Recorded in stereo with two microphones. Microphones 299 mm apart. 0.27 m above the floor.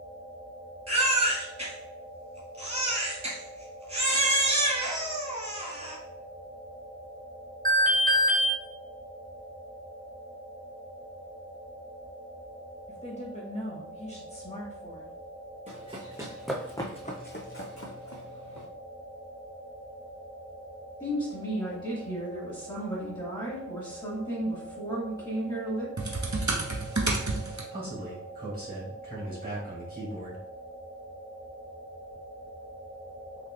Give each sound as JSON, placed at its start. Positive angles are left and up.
{"t": 0.9, "sound": "a baby crying", "side_deg": -60, "distance_m": 2.0}
{"t": 7.7, "sound": "an alarm", "side_deg": 15, "distance_m": 1.8}
{"t": 12.9, "sound": "a woman speaking", "side_deg": 20, "distance_m": 1.1}
{"t": 15.7, "sound": "running footsteps", "side_deg": -20, "distance_m": 1.1}
{"t": 21.0, "sound": "a woman speaking", "side_deg": 15, "distance_m": 1.1}
{"t": 26.0, "sound": "typing on a keyboard", "side_deg": -70, "distance_m": 0.8}
{"t": 27.7, "sound": "a man speaking", "side_deg": -30, "distance_m": 1.8}